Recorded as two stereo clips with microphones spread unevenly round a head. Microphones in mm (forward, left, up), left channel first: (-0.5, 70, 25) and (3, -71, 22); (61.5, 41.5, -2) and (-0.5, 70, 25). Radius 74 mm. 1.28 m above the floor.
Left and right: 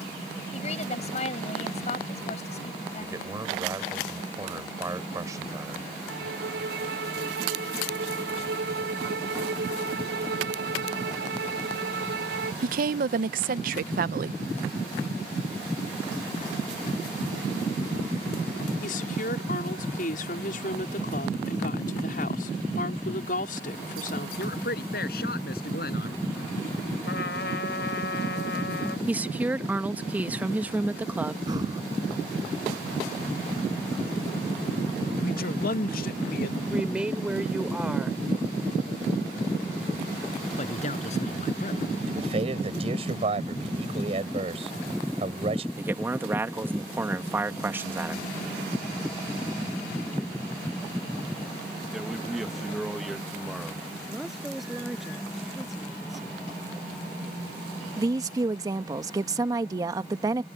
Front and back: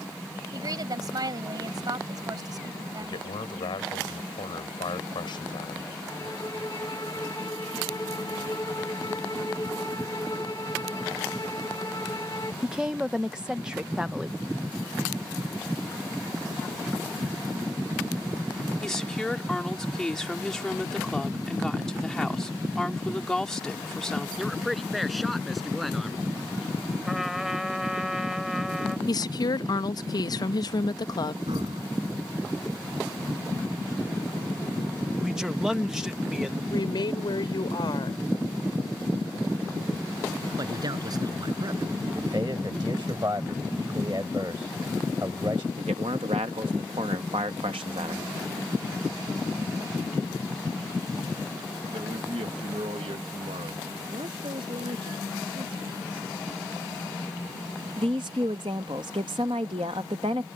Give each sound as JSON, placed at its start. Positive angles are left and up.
{"t": 0.5, "sound": "a woman speaking", "azimuth_deg": 135}
{"t": 3.0, "sound": "a man speaking", "azimuth_deg": -20}
{"t": 6.1, "sound": "a violin", "azimuth_deg": -95}
{"t": 12.6, "sound": "a woman speaking", "azimuth_deg": -120}
{"t": 18.8, "sound": "a woman speaking", "azimuth_deg": 60}
{"t": 24.4, "sound": "a man speaking", "azimuth_deg": 65}
{"t": 27.0, "sound": "a trumpet", "azimuth_deg": 75}
{"t": 29.1, "sound": "a woman speaking", "azimuth_deg": -10}
{"t": 31.5, "sound": "breathing", "azimuth_deg": -155}
{"t": 35.2, "sound": "a man speaking", "azimuth_deg": 70}
{"t": 36.7, "sound": "a woman speaking", "azimuth_deg": -5}
{"t": 40.6, "sound": "a man speaking", "azimuth_deg": 135}
{"t": 42.1, "sound": "a man speaking", "azimuth_deg": -140}
{"t": 45.8, "sound": "a man speaking", "azimuth_deg": -165}
{"t": 51.9, "sound": "a man speaking", "azimuth_deg": -175}
{"t": 54.1, "sound": "a woman speaking", "azimuth_deg": -175}
{"t": 58.0, "sound": "a woman speaking", "azimuth_deg": -155}